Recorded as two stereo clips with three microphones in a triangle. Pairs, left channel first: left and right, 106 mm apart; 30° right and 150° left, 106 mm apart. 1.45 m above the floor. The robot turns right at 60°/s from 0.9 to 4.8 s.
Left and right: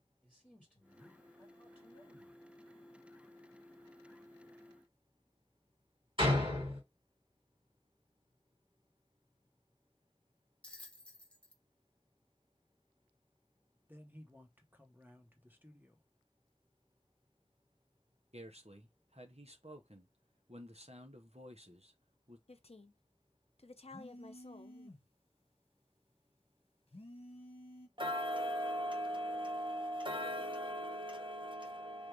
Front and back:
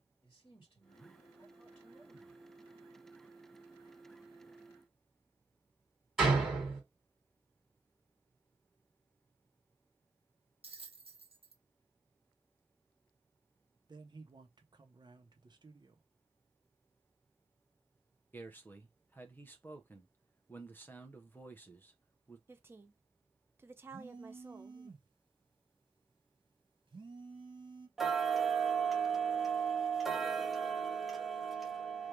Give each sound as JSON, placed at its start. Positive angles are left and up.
{"t": 0.2, "sound": "a man speaking", "azimuth_deg": 10, "distance_m": 2.5}
{"t": 6.2, "sound": "a door slam", "azimuth_deg": -120, "distance_m": 2.5}
{"t": 10.6, "sound": "a bell", "azimuth_deg": 170, "distance_m": 1.0}
{"t": 13.9, "sound": "a man speaking", "azimuth_deg": -160, "distance_m": 1.0}
{"t": 18.3, "sound": "a man speaking", "azimuth_deg": -100, "distance_m": 0.9}
{"t": 22.5, "sound": "a woman speaking", "azimuth_deg": 85, "distance_m": 0.6}
{"t": 23.9, "sound": "a phone buzzing", "azimuth_deg": 115, "distance_m": 0.9}
{"t": 28.0, "sound": "ticking", "azimuth_deg": -120, "distance_m": 0.7}